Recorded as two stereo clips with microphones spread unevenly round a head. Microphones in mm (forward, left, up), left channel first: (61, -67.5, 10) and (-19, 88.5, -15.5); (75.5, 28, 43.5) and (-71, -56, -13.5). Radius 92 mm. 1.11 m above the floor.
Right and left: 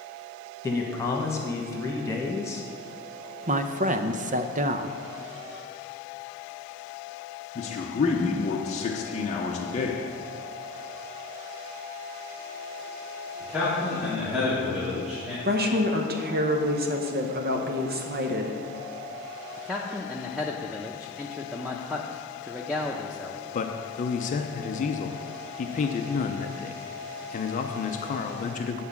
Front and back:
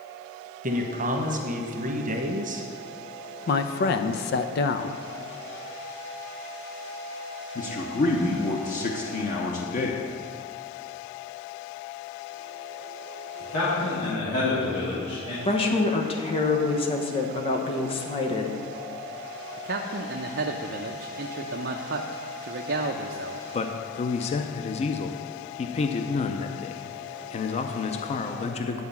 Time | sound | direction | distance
0.6 | a man speaking | 140° right | 1.1 m
3.5 | a man speaking | 70° left | 0.6 m
7.5 | a man speaking | 20° right | 0.9 m
13.4 | a man speaking | 30° left | 2.5 m
15.4 | a woman speaking | 100° left | 1.0 m
19.6 | a man speaking | 155° right | 0.6 m
23.5 | a man speaking | 30° right | 0.6 m